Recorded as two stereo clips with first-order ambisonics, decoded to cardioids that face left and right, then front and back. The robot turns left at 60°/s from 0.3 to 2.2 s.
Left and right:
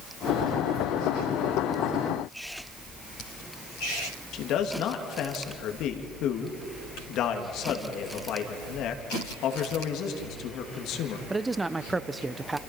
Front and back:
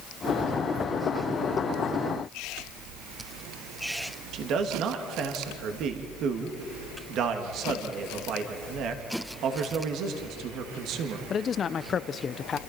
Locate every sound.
4.3 s a man speaking: 135° left, 2 m
11.3 s a man speaking: 20° right, 0.5 m